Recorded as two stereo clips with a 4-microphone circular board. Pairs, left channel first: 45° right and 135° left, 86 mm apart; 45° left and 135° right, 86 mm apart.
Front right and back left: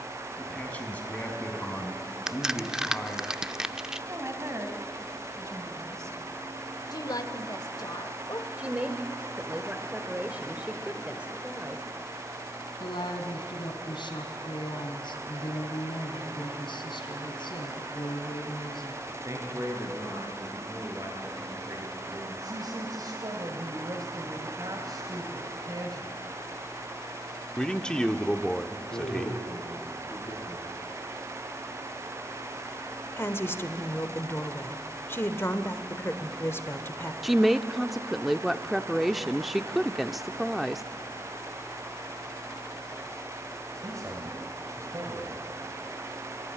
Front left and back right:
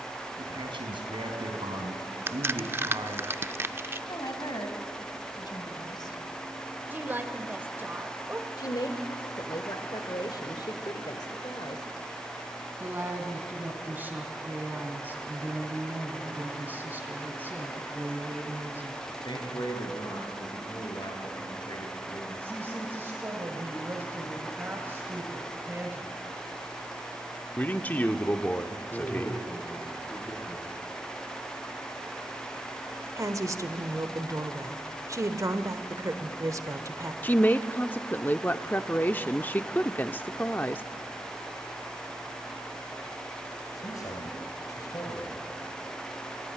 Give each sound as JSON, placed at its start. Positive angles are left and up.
{"t": 0.4, "sound": "a man speaking", "azimuth_deg": -120, "distance_m": 4.5}
{"t": 2.3, "sound": "a crack", "azimuth_deg": -150, "distance_m": 0.6}
{"t": 4.1, "sound": "a woman speaking", "azimuth_deg": 80, "distance_m": 3.0}
{"t": 6.9, "sound": "a woman speaking", "azimuth_deg": -70, "distance_m": 1.8}
{"t": 8.6, "sound": "a woman speaking", "azimuth_deg": 65, "distance_m": 1.7}
{"t": 12.8, "sound": "a woman speaking", "azimuth_deg": -65, "distance_m": 3.5}
{"t": 19.1, "sound": "a man speaking", "azimuth_deg": 80, "distance_m": 6.5}
{"t": 22.4, "sound": "a woman speaking", "azimuth_deg": 165, "distance_m": 2.5}
{"t": 27.6, "sound": "a man speaking", "azimuth_deg": 20, "distance_m": 1.1}
{"t": 28.9, "sound": "a man speaking", "azimuth_deg": -15, "distance_m": 9.0}
{"t": 33.2, "sound": "a woman speaking", "azimuth_deg": -95, "distance_m": 1.4}
{"t": 37.2, "sound": "a woman speaking", "azimuth_deg": 50, "distance_m": 0.7}
{"t": 43.8, "sound": "a man speaking", "azimuth_deg": 90, "distance_m": 3.0}